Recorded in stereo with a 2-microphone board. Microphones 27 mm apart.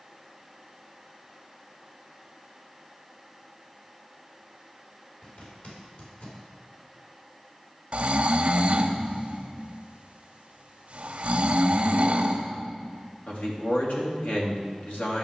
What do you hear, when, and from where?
5.2 s a zipper: 75° left (ahead or behind), 4 m
7.9 s snoring: 50° right (ahead or behind), 1.0 m
13.3 s a man speaking: 75° left (ahead or behind), 2.5 m